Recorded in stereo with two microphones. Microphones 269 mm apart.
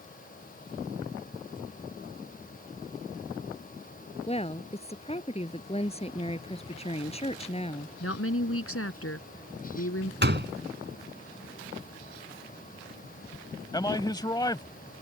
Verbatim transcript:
Well, it's the property of the Glen Saint Mary Presbyterian Church now. Not many weeks after, we rem- Am I his rival?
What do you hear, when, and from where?
4.3 s a woman speaking: 25° left (ahead or behind)
8.0 s a woman speaking: 55° left (ahead or behind)
10.2 s a door slam: 40° right (ahead or behind)
13.7 s a man speaking: 15° left (ahead or behind)